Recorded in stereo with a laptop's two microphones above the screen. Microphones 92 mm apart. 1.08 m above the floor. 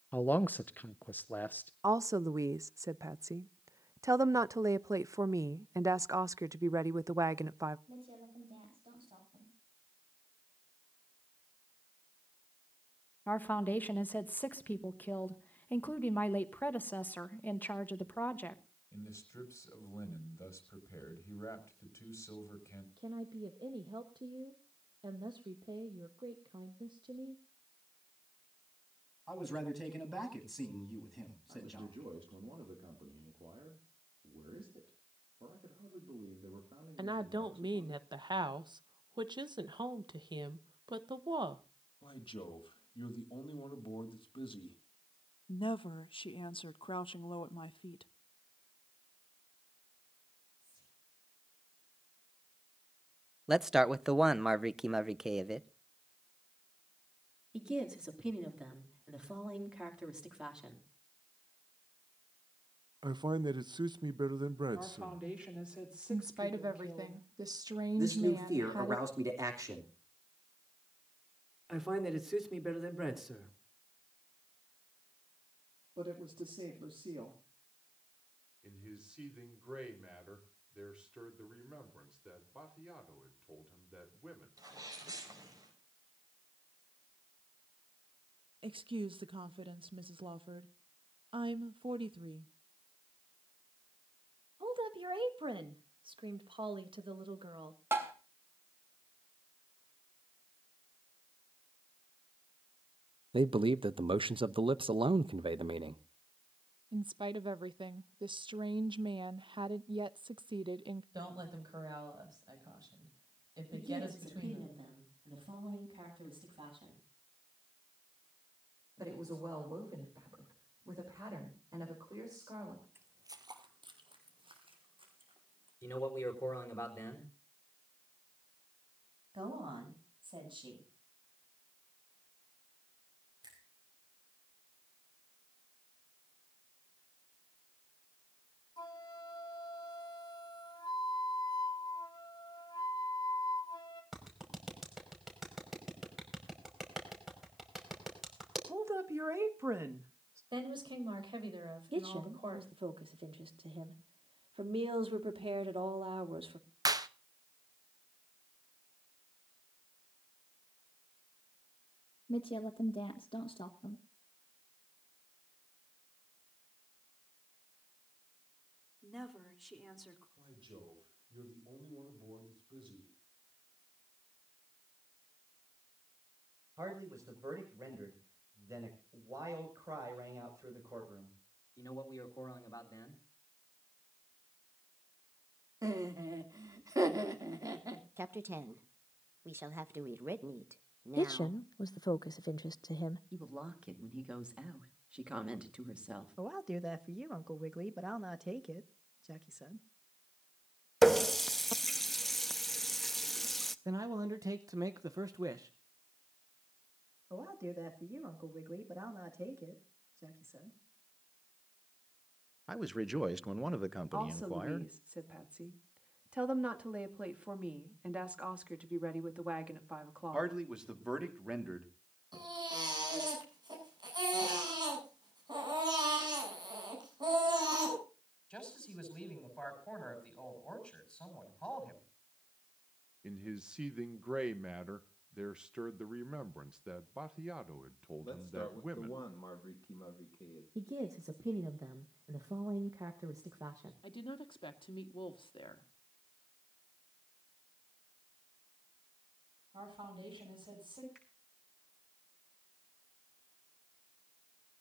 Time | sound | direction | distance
0.1 | a man speaking | 20° left (ahead or behind) | 0.6 m
1.8 | a woman speaking | 35° right (ahead or behind) | 0.6 m
7.9 | a woman speaking | 85° right | 8 m
13.3 | a woman speaking | 20° left (ahead or behind) | 1.0 m
18.9 | a man speaking | 30° left (ahead or behind) | 5 m
23.0 | a woman speaking | 55° right (ahead or behind) | 1.1 m
29.3 | a man speaking | centre (ahead or behind) | 9 m
31.5 | a man speaking | 70° right (ahead or behind) | 2.5 m
37.0 | a woman speaking | 55° right (ahead or behind) | 1.0 m
42.0 | a man speaking | 70° left (ahead or behind) | 2 m
45.5 | a woman speaking | 70° left (ahead or behind) | 0.7 m
50.6 | whispering | 60° right (ahead or behind) | 4.5 m
53.5 | a man speaking | 5° right (ahead or behind) | 0.6 m
57.5 | a woman speaking | 10° right (ahead or behind) | 2.5 m
63.0 | a man speaking | 55° right (ahead or behind) | 0.7 m
64.7 | a woman speaking | 10° right (ahead or behind) | 3.5 m
66.1 | a woman speaking | 45° right (ahead or behind) | 2.0 m
68.0 | a man speaking | 40° right (ahead or behind) | 2.5 m
71.7 | a man speaking | 5° right (ahead or behind) | 3.5 m
76.0 | a woman speaking | 65° right (ahead or behind) | 2.5 m
78.6 | a man speaking | 10° right (ahead or behind) | 4 m
84.6 | a sneeze | 45° right (ahead or behind) | 4.5 m
88.6 | a woman speaking | 70° right (ahead or behind) | 1.0 m
94.6 | a woman speaking | 65° right (ahead or behind) | 1.6 m
97.9 | tapping | 25° right (ahead or behind) | 3 m
103.3 | a man speaking | 75° right (ahead or behind) | 0.6 m
106.9 | a woman speaking | 65° right (ahead or behind) | 0.5 m
111.1 | a woman speaking | 45° right (ahead or behind) | 7 m
113.7 | a woman speaking | 70° right (ahead or behind) | 9 m
119.0 | a woman speaking | 45° right (ahead or behind) | 3.5 m
123.0 | footsteps | 25° right (ahead or behind) | 1.2 m
125.8 | a man speaking | 25° left (ahead or behind) | 5 m
129.3 | a woman speaking | 65° right (ahead or behind) | 8 m
133.4 | a finger snap | 55° right (ahead or behind) | 5.5 m
138.8 | a flute | 50° left (ahead or behind) | 2.0 m
144.1 | a clap | 5° right (ahead or behind) | 5.5 m
148.7 | a woman speaking | 30° right (ahead or behind) | 1.6 m
150.5 | a woman speaking | 60° right (ahead or behind) | 4 m
151.9 | a woman speaking | 85° right | 1.8 m
156.8 | a clap | 45° right (ahead or behind) | 0.6 m
162.3 | a woman speaking | 70° left (ahead or behind) | 1.4 m
169.0 | a woman speaking | centre (ahead or behind) | 3.5 m
170.4 | a man speaking | 65° right (ahead or behind) | 6 m
176.8 | a man speaking | 35° right (ahead or behind) | 6 m
181.8 | a man speaking | 40° left (ahead or behind) | 2 m
185.8 | laughter | 40° right (ahead or behind) | 2.5 m
188.2 | a woman speaking | 25° right (ahead or behind) | 1.2 m
191.2 | a woman speaking | 45° left (ahead or behind) | 0.5 m
193.3 | a woman speaking | 10° right (ahead or behind) | 1.6 m
196.4 | a man speaking | 5° right (ahead or behind) | 1.3 m
201.0 | a running tap | 5° left (ahead or behind) | 0.6 m
203.8 | a man speaking | 40° right (ahead or behind) | 0.8 m
207.3 | a man speaking | 30° right (ahead or behind) | 2 m
212.7 | a man speaking | 5° right (ahead or behind) | 0.6 m
214.1 | a woman speaking | 15° right (ahead or behind) | 2 m
220.3 | a man speaking | 10° right (ahead or behind) | 1.7 m
222.3 | a baby crying | 55° right (ahead or behind) | 8 m
228.5 | a man speaking | 5° left (ahead or behind) | 5.5 m
233.2 | a man speaking | 10° right (ahead or behind) | 0.9 m
238.2 | a man speaking | 40° left (ahead or behind) | 1.4 m
240.8 | a woman speaking | 35° right (ahead or behind) | 1.2 m
244.0 | a woman speaking | 65° left (ahead or behind) | 1.8 m
249.7 | a woman speaking | 65° right (ahead or behind) | 8.5 m
251.2 | a finger snap | 5° right (ahead or behind) | 4.5 m